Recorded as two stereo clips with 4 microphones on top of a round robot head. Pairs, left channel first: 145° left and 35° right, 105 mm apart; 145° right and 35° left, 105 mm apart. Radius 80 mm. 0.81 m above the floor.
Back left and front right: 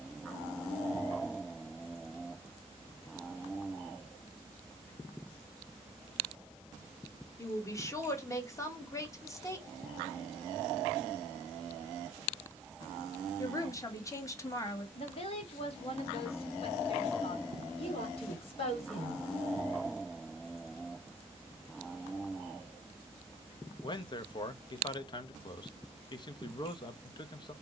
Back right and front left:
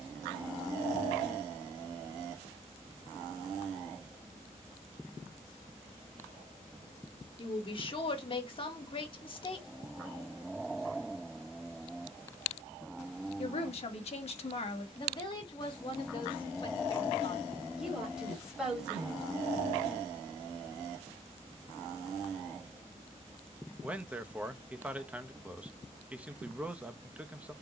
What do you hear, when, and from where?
7.4 s a woman speaking: 160° right, 1.5 m
13.4 s a woman speaking: 155° right, 1.5 m
14.9 s a woman speaking: 170° left, 1.6 m
17.8 s a woman speaking: 115° left, 1.8 m
23.8 s a man speaking: 110° left, 0.7 m